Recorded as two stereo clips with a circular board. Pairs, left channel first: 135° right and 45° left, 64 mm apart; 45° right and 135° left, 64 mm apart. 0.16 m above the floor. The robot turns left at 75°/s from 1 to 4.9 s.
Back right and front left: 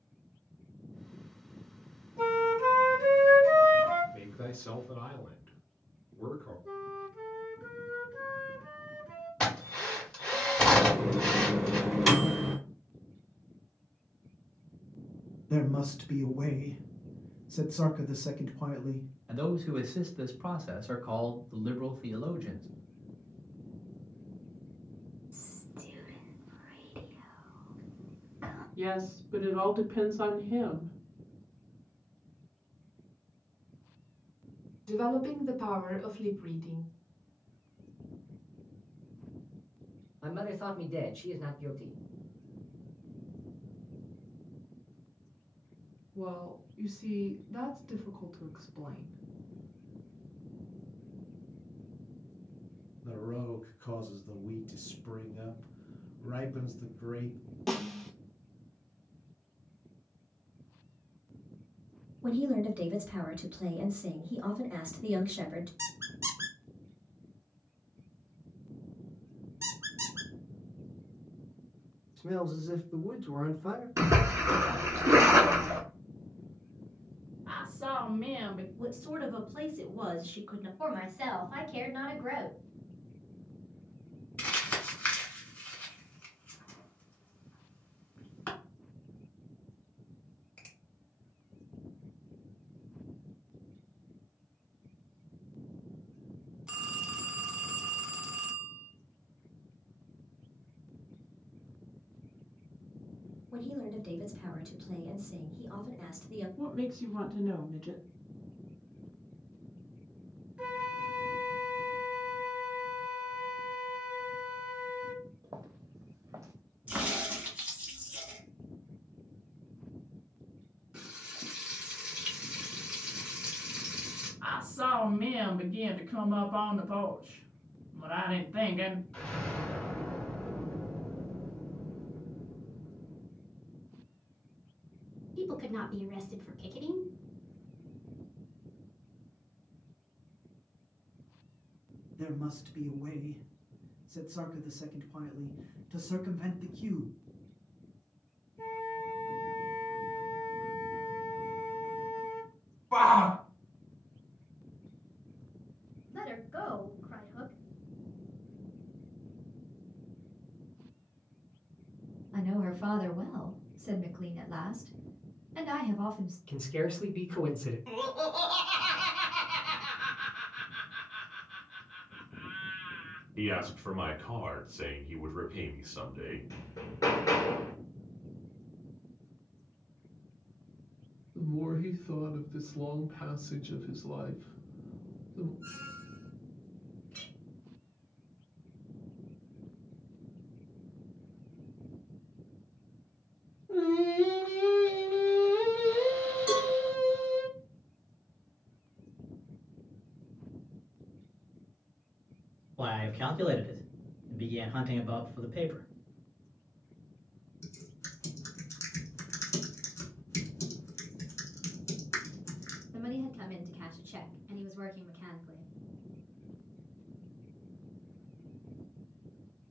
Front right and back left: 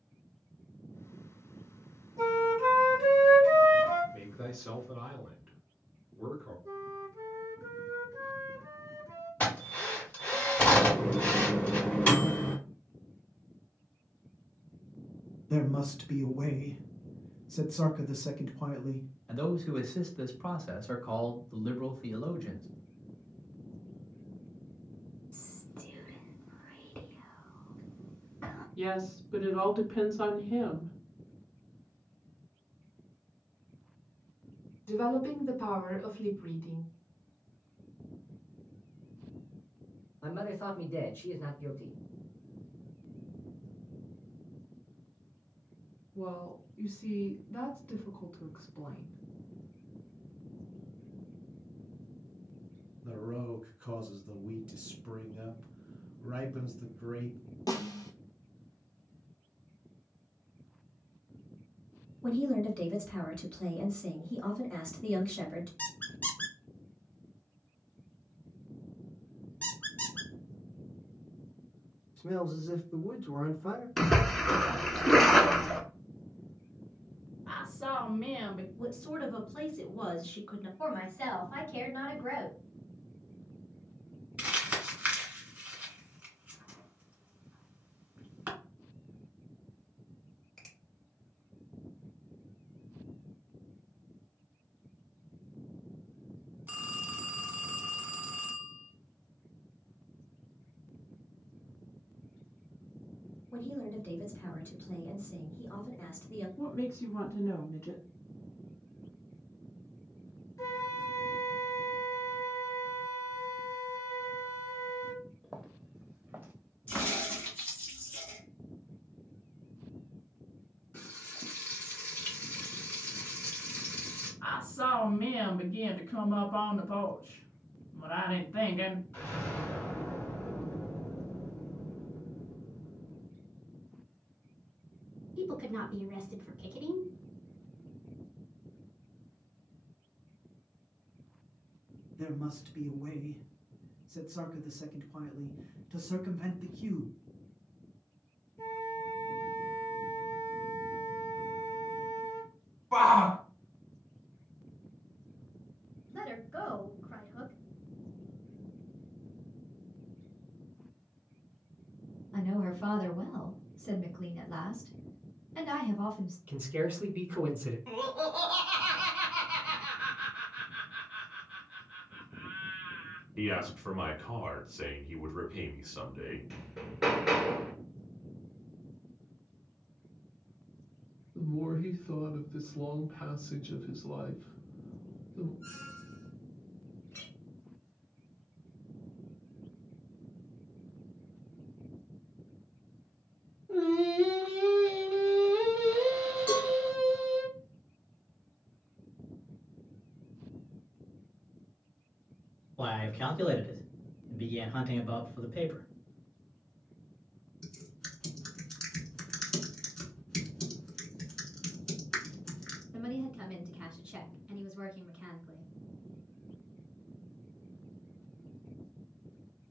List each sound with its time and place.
2.2 s a flute: 120° left, 1.4 m; by 4.0 s 20° right, 1.4 m
4.1 s a man speaking: 95° right, 1.5 m; by 6.5 s 150° right, 1.5 m
6.7 s a flute: 120° left, 0.5 m
9.4 s a drill: 75° right, 1.8 m
10.8 s a microwave: 45° right, 1.2 m
15.5 s a man speaking: 120° right, 1.0 m
19.3 s a man speaking: 10° left, 1.0 m
25.3 s whispering: 10° left, 1.6 m
28.8 s a woman speaking: 45° left, 1.3 m
34.9 s a woman speaking: 65° right, 1.5 m
40.2 s a man speaking: 55° right, 1.7 m
46.1 s a woman speaking: 40° right, 1.4 m
53.0 s a man speaking: 165° right, 1.4 m
57.7 s a snare drum: 50° right, 0.5 m
62.2 s a woman speaking: 10° left, 1.6 m
65.8 s a squeak: 10° left, 0.5 m
72.2 s a man speaking: 55° right, 1.5 m
74.0 s a splash: 40° left, 0.7 m
77.5 s a woman speaking: 30° left, 1.2 m
78.8 s a woman speaking: 20° left, 1.2 m
80.8 s a woman speaking: 25° right, 1.9 m
84.4 s crumpling: 175° right, 1.4 m
90.6 s a finger snap: 115° right, 1.1 m
96.7 s a phone ringing: 115° left, 0.7 m
103.5 s a woman speaking: 40° right, 1.8 m
106.6 s a woman speaking: 45° right, 1.5 m
110.6 s a flute: 25° right, 0.8 m
115.4 s footsteps: 40° left, 0.8 m; by 116.5 s 80° left, 1.0 m
116.9 s a crack: straight ahead, 1.9 m
120.9 s frying: 20° right, 2 m
124.4 s a woman speaking: 10° right, 1.9 m
129.1 s an explosion: 75° right, 1.7 m
135.4 s a woman speaking: 135° left, 1.1 m
142.2 s a man speaking: 80° left, 1.0 m
148.6 s a flute: 85° right, 0.7 m
152.9 s a shout: 120° right, 1.1 m
156.1 s a woman speaking: 95° right, 1.4 m
162.3 s a woman speaking: 10° left, 1.0 m
166.5 s a man speaking: 175° left, 1.4 m
167.9 s laughter: 155° left, 1.4 m
173.4 s a man speaking: 80° left, 1.1 m
176.5 s hammering: 140° right, 0.8 m
181.3 s a woman speaking: 95° right, 1.3 m
185.6 s a squeak: 90° right, 1.7 m
187.1 s a clink: 80° right, 1.4 m
193.7 s singing: 155° right, 1.0 m
196.5 s a cowbell: 5° right, 1.9 m
202.8 s a man speaking: 5° left, 1.4 m
207.6 s typing on a keyboard: 125° right, 0.8 m
212.9 s a woman speaking: 70° left, 1.2 m